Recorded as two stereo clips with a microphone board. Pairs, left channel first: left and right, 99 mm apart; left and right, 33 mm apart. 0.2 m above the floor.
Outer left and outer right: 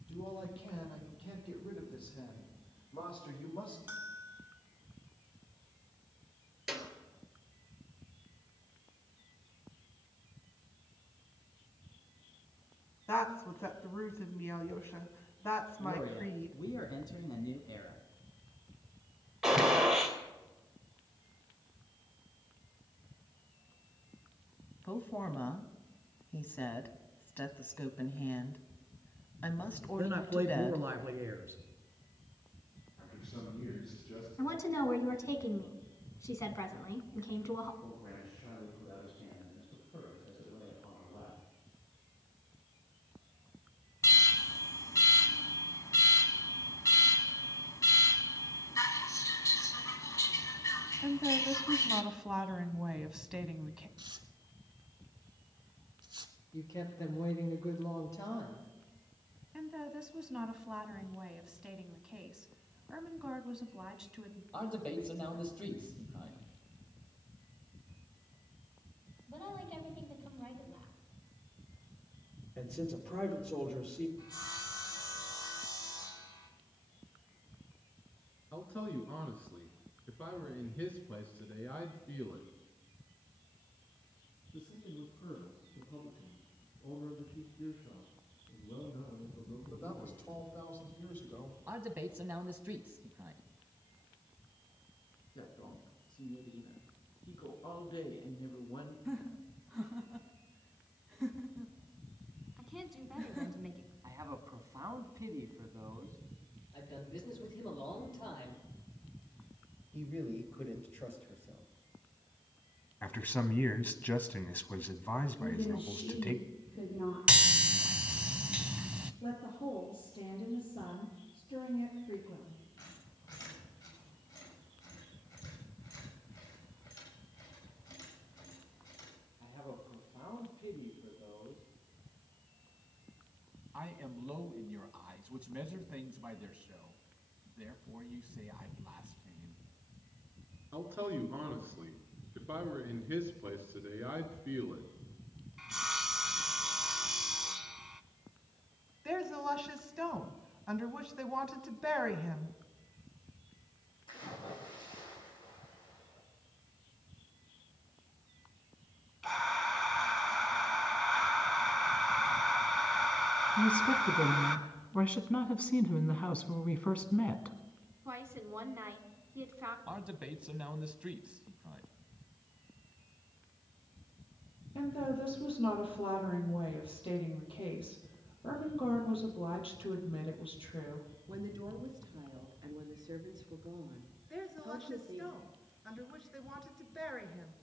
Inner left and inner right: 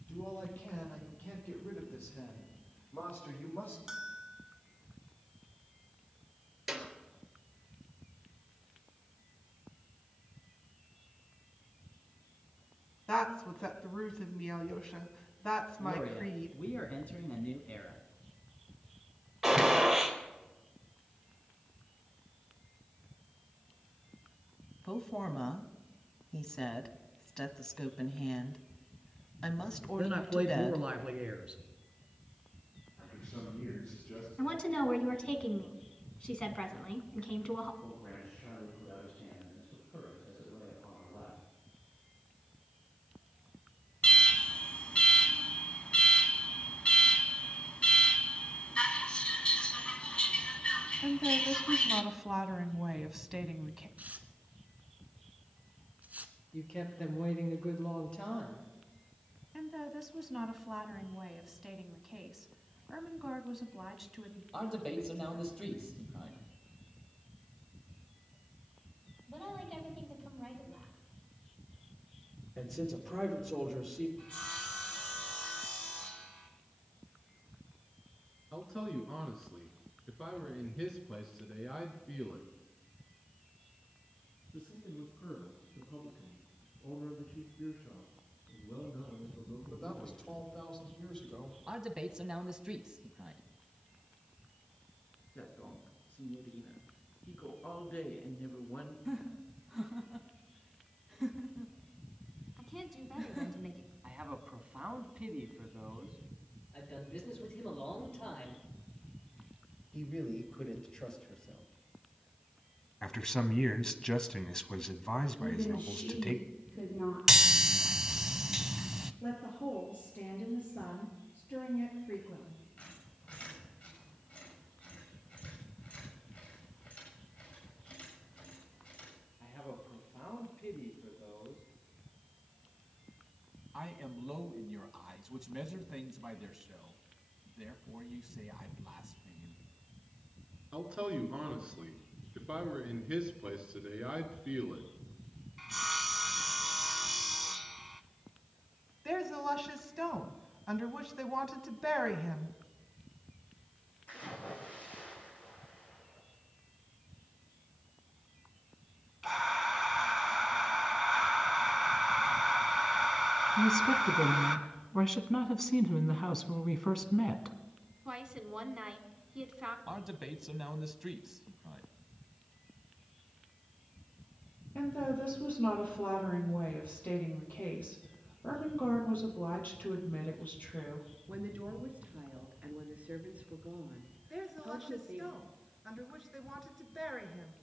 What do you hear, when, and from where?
0.1 s a man speaking: 75° left (ahead or behind), 5.5 m; by 3.8 s 70° left (ahead or behind), 7.5 m
3.9 s a bell: 25° right (ahead or behind), 0.9 m
6.7 s a clap: centre (ahead or behind), 3 m
13.1 s a woman speaking: 30° left (ahead or behind), 1.5 m
15.8 s a man speaking: 50° left (ahead or behind), 1.5 m
19.4 s a gunshot: 5° right (ahead or behind), 3 m
24.8 s a woman speaking: 20° left (ahead or behind), 1.2 m
30.0 s a man speaking: 30° right (ahead or behind), 1.8 m
33.0 s a man speaking: 70° left (ahead or behind), 7.5 m
34.4 s a woman speaking: 35° left (ahead or behind), 2 m
37.8 s a man speaking: 75° left (ahead or behind), 8.5 m
44.0 s an alarm: 40° left (ahead or behind), 1.0 m
51.0 s a woman speaking: 5° right (ahead or behind), 1.2 m
54.0 s tearing paper: 60° right (ahead or behind), 1.2 m
56.5 s a woman speaking: 35° left (ahead or behind), 4 m
59.5 s a woman speaking: 10° right (ahead or behind), 1.6 m
64.5 s a man speaking: 15° left (ahead or behind), 4.5 m
69.3 s a woman speaking: 20° left (ahead or behind), 5.5 m
72.6 s a man speaking: 15° left (ahead or behind), 4 m
74.2 s sawing: 45° left (ahead or behind), 4 m
78.5 s a man speaking: 20° left (ahead or behind), 2 m
84.5 s a man speaking: 55° left (ahead or behind), 3 m
89.7 s a woman speaking: 25° left (ahead or behind), 6 m
91.7 s a man speaking: 20° right (ahead or behind), 1.1 m
95.3 s a woman speaking: 60° left (ahead or behind), 3 m
99.0 s laughter: centre (ahead or behind), 1.4 m
102.6 s a woman speaking: centre (ahead or behind), 1.8 m
104.0 s a man speaking: 35° right (ahead or behind), 1.5 m
106.7 s a man speaking: 50° left (ahead or behind), 5 m
109.9 s a man speaking: 25° left (ahead or behind), 3 m
113.0 s a man speaking: 20° left (ahead or behind), 1.0 m
115.4 s a woman speaking: 70° left (ahead or behind), 4.5 m
117.3 s a chime: 15° right (ahead or behind), 0.8 m
119.2 s a woman speaking: 70° left (ahead or behind), 3 m
122.8 s a squeak: 45° left (ahead or behind), 8 m
129.4 s a man speaking: 70° left (ahead or behind), 3.5 m
133.7 s a man speaking: 15° right (ahead or behind), 1.2 m
140.7 s a man speaking: 25° right (ahead or behind), 2.5 m
145.6 s sawing: 5° right (ahead or behind), 0.7 m
149.1 s a woman speaking: 5° right (ahead or behind), 1.2 m
154.1 s a splash: 65° left (ahead or behind), 4 m
159.2 s breathing: 5° left (ahead or behind), 1.4 m
163.6 s a woman speaking: 15° left (ahead or behind), 1.4 m
168.1 s a woman speaking: 30° right (ahead or behind), 1.5 m
169.9 s a man speaking: 15° right (ahead or behind), 1.0 m
174.8 s a woman speaking: 75° left (ahead or behind), 4.5 m
181.3 s a woman speaking: 50° right (ahead or behind), 2 m
184.3 s a woman speaking: 5° left (ahead or behind), 2.5 m